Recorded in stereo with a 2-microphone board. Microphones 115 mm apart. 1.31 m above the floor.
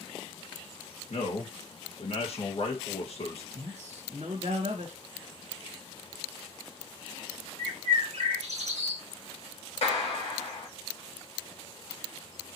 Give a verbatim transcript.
No, the National Rifle Association. Yes, no doubt of it.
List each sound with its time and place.
1.1 s a man speaking: 65° left (ahead or behind), 1.6 m
3.5 s a man speaking: 80° right, 1.5 m
7.6 s a bird: 75° right (ahead or behind), 1.2 m
9.8 s a clap: 70° left (ahead or behind), 1.7 m